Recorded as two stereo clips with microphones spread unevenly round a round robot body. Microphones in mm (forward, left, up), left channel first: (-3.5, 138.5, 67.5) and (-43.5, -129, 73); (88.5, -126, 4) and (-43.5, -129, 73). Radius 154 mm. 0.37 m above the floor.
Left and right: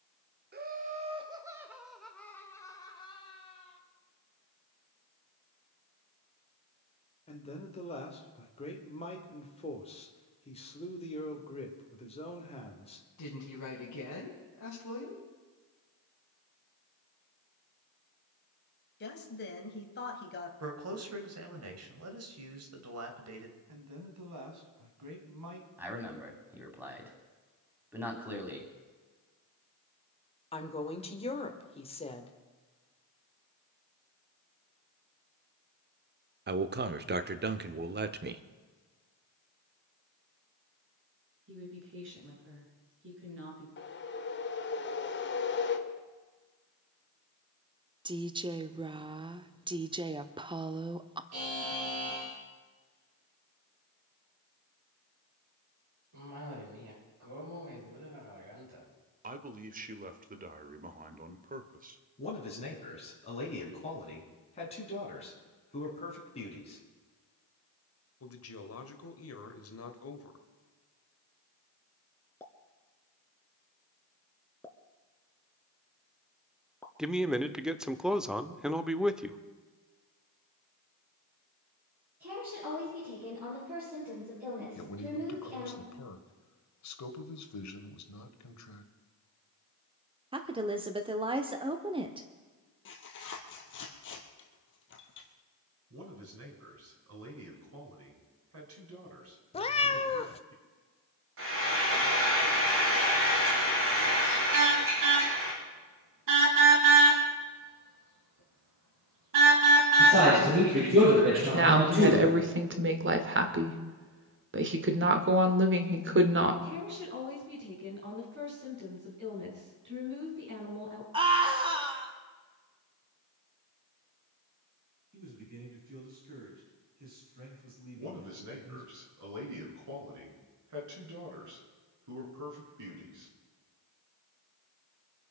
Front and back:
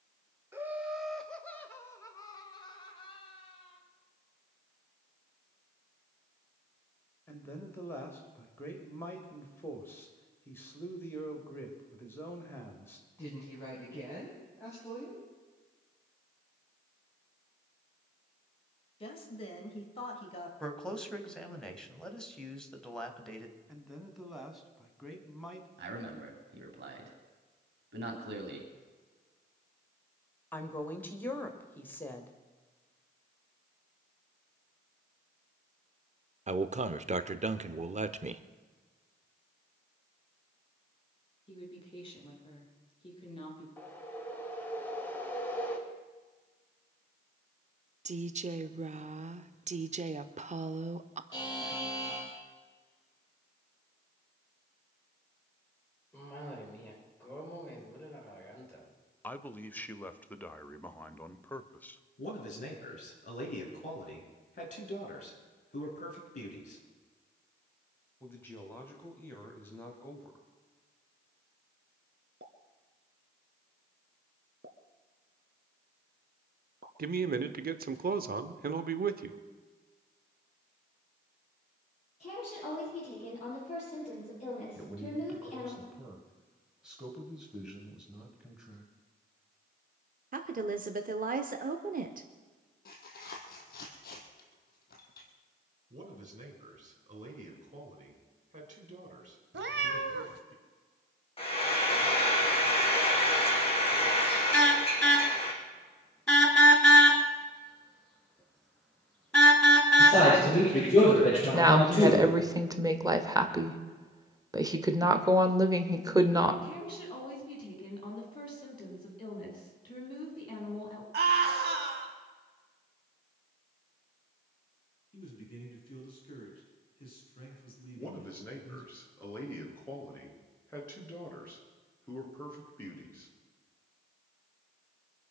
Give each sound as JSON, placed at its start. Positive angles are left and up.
{"t": 0.5, "sound": "laughter", "azimuth_deg": -70, "distance_m": 1.1}
{"t": 7.3, "sound": "a man speaking", "azimuth_deg": 20, "distance_m": 1.9}
{"t": 13.2, "sound": "a woman speaking", "azimuth_deg": 55, "distance_m": 3.0}
{"t": 19.0, "sound": "a woman speaking", "azimuth_deg": 30, "distance_m": 2.5}
{"t": 20.6, "sound": "a man speaking", "azimuth_deg": -70, "distance_m": 2.5}
{"t": 23.7, "sound": "a man speaking", "azimuth_deg": -80, "distance_m": 3.0}
{"t": 25.8, "sound": "a man speaking", "azimuth_deg": 180, "distance_m": 3.0}
{"t": 30.5, "sound": "a woman speaking", "azimuth_deg": 25, "distance_m": 1.6}
{"t": 36.5, "sound": "a man speaking", "azimuth_deg": -125, "distance_m": 0.9}
{"t": 41.5, "sound": "a woman speaking", "azimuth_deg": -50, "distance_m": 6.5}
{"t": 43.8, "sound": "a whoosh", "azimuth_deg": 45, "distance_m": 1.0}
{"t": 48.0, "sound": "a woman speaking", "azimuth_deg": -140, "distance_m": 0.8}
{"t": 51.3, "sound": "a buzzer", "azimuth_deg": -60, "distance_m": 7.0}
{"t": 56.1, "sound": "a cough", "azimuth_deg": -75, "distance_m": 8.5}
{"t": 59.2, "sound": "a man speaking", "azimuth_deg": -45, "distance_m": 1.1}
{"t": 62.2, "sound": "a man speaking", "azimuth_deg": 10, "distance_m": 4.0}
{"t": 68.2, "sound": "a man speaking", "azimuth_deg": 55, "distance_m": 1.9}
{"t": 72.4, "sound": "a pop", "azimuth_deg": 165, "distance_m": 1.1}
{"t": 77.0, "sound": "a man speaking", "azimuth_deg": 175, "distance_m": 0.9}
{"t": 82.2, "sound": "a woman speaking", "azimuth_deg": -40, "distance_m": 9.5}
{"t": 84.8, "sound": "a man speaking", "azimuth_deg": 80, "distance_m": 1.7}
{"t": 90.3, "sound": "a woman speaking", "azimuth_deg": -155, "distance_m": 1.0}
{"t": 92.8, "sound": "tearing paper", "azimuth_deg": 30, "distance_m": 2.0}
{"t": 95.9, "sound": "a man speaking", "azimuth_deg": -135, "distance_m": 3.5}
{"t": 99.5, "sound": "a cat meowing", "azimuth_deg": 150, "distance_m": 0.7}
{"t": 101.4, "sound": "frying", "azimuth_deg": -50, "distance_m": 4.5}
{"t": 104.5, "sound": "a car horn", "azimuth_deg": -80, "distance_m": 3.0}
{"t": 110.0, "sound": "a man speaking", "azimuth_deg": -40, "distance_m": 8.0}
{"t": 111.5, "sound": "a woman speaking", "azimuth_deg": -90, "distance_m": 1.7}
{"t": 116.6, "sound": "a woman speaking", "azimuth_deg": -45, "distance_m": 6.0}
{"t": 121.1, "sound": "a scream", "azimuth_deg": -170, "distance_m": 3.0}
{"t": 125.1, "sound": "a man speaking", "azimuth_deg": -40, "distance_m": 5.0}
{"t": 128.0, "sound": "a man speaking", "azimuth_deg": -70, "distance_m": 5.5}